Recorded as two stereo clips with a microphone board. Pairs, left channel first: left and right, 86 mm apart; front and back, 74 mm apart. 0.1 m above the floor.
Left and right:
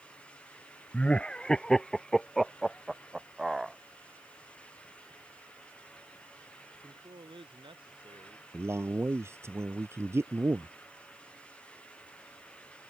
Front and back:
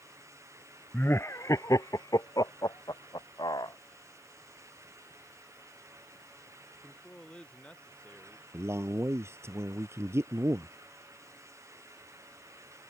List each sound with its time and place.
0.9 s laughter: 30° left; by 3.8 s 5° right
6.8 s a man speaking: 75° right
8.5 s a man speaking: 140° right